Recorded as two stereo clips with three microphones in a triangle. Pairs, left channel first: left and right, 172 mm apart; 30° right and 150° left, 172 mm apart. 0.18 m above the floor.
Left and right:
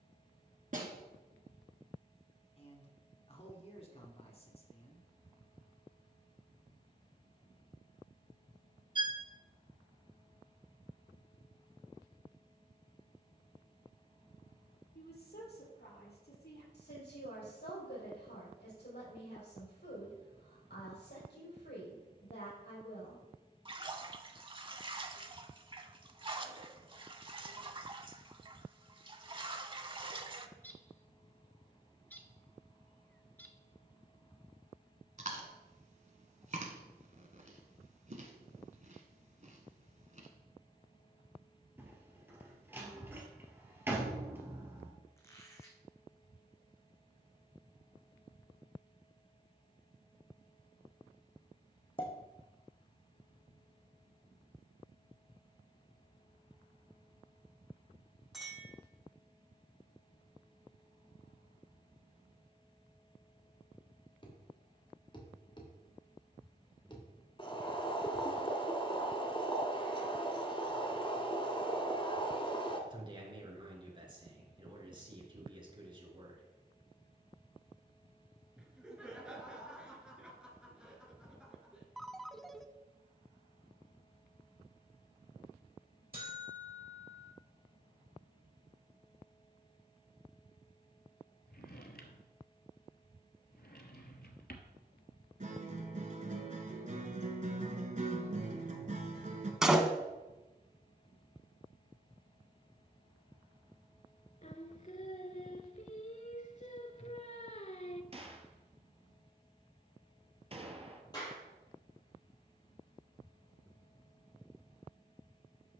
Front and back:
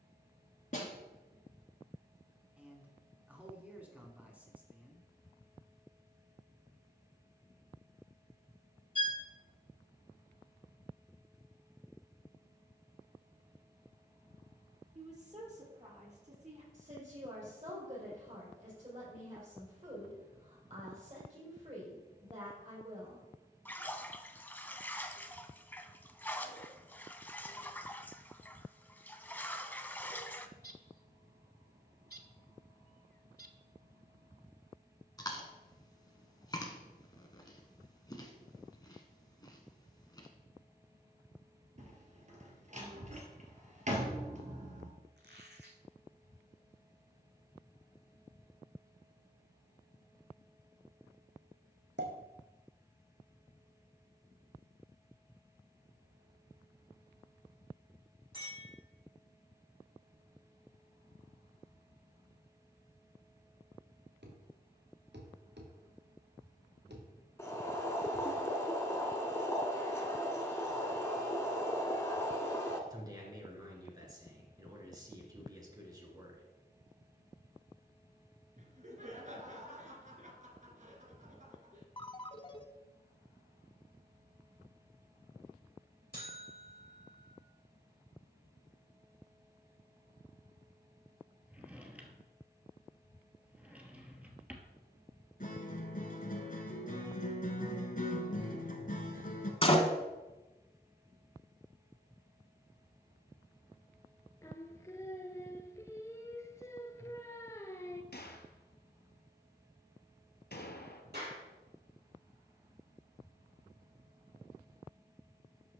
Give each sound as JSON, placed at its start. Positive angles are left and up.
{"t": 0.7, "sound": "a snare drum", "azimuth_deg": -65, "distance_m": 2.5}
{"t": 2.6, "sound": "a man speaking", "azimuth_deg": 75, "distance_m": 2.0}
{"t": 8.9, "sound": "a violin", "azimuth_deg": 115, "distance_m": 0.8}
{"t": 14.9, "sound": "a woman speaking", "azimuth_deg": 105, "distance_m": 4.0}
{"t": 16.7, "sound": "a woman speaking", "azimuth_deg": 105, "distance_m": 4.5}
{"t": 23.6, "sound": "a splash", "azimuth_deg": -100, "distance_m": 0.5}
{"t": 30.6, "sound": "a bird", "azimuth_deg": 165, "distance_m": 0.8}
{"t": 35.2, "sound": "chewing", "azimuth_deg": -90, "distance_m": 1.4}
{"t": 41.8, "sound": "a door slam", "azimuth_deg": -165, "distance_m": 2.0}
{"t": 45.2, "sound": "a squeak", "azimuth_deg": 165, "distance_m": 1.4}
{"t": 52.0, "sound": "a pop", "azimuth_deg": 150, "distance_m": 1.7}
{"t": 58.3, "sound": "a clink", "azimuth_deg": 180, "distance_m": 4.5}
{"t": 64.2, "sound": "a thud", "azimuth_deg": 150, "distance_m": 2.5}
{"t": 67.4, "sound": "boiling", "azimuth_deg": 40, "distance_m": 1.3}
{"t": 72.9, "sound": "a man speaking", "azimuth_deg": -145, "distance_m": 2.5}
{"t": 78.6, "sound": "laughter", "azimuth_deg": -175, "distance_m": 2.5}
{"t": 82.0, "sound": "a ringtone", "azimuth_deg": 0, "distance_m": 0.5}
{"t": 86.1, "sound": "a buzzer", "azimuth_deg": -60, "distance_m": 3.5}
{"t": 91.5, "sound": "a drawer", "azimuth_deg": 70, "distance_m": 1.2}
{"t": 95.4, "sound": "a guitar", "azimuth_deg": -55, "distance_m": 1.4}
{"t": 99.6, "sound": "a door slam", "azimuth_deg": -5, "distance_m": 0.9}
{"t": 104.4, "sound": "singing", "azimuth_deg": 40, "distance_m": 0.6}
{"t": 108.1, "sound": "a gunshot", "azimuth_deg": -35, "distance_m": 1.2}
{"t": 111.1, "sound": "a clap", "azimuth_deg": 155, "distance_m": 4.0}